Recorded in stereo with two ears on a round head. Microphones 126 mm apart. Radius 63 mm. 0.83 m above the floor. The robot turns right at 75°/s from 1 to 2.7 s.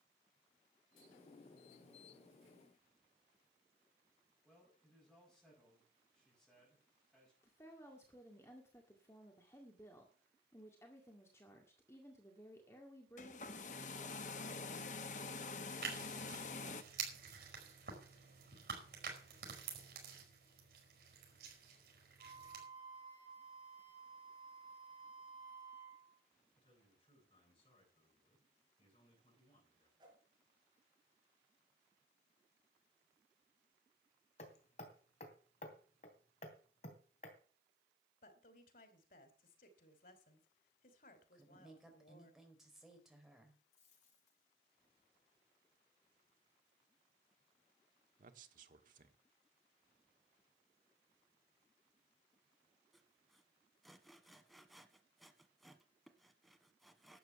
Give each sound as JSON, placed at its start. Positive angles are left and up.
{"t": 4.5, "sound": "a man speaking", "side_deg": 5, "distance_m": 6.0}
{"t": 7.4, "sound": "a woman speaking", "side_deg": 20, "distance_m": 2.0}
{"t": 13.2, "sound": "a hair dryer", "side_deg": 55, "distance_m": 1.2}
{"t": 15.8, "sound": "tearing paper", "side_deg": -75, "distance_m": 5.0}
{"t": 22.2, "sound": "a flute", "side_deg": -40, "distance_m": 8.0}
{"t": 26.6, "sound": "a man speaking", "side_deg": 40, "distance_m": 7.5}
{"t": 30.0, "sound": "a whoosh", "side_deg": -30, "distance_m": 5.0}
{"t": 34.4, "sound": "hammering", "side_deg": 50, "distance_m": 3.0}
{"t": 38.2, "sound": "a woman speaking", "side_deg": 65, "distance_m": 3.0}
{"t": 41.3, "sound": "a woman speaking", "side_deg": -5, "distance_m": 4.0}
{"t": 43.7, "sound": "a dropped coin", "side_deg": 50, "distance_m": 6.5}
{"t": 48.2, "sound": "a man speaking", "side_deg": -60, "distance_m": 1.5}
{"t": 52.9, "sound": "sawing", "side_deg": 0, "distance_m": 1.0}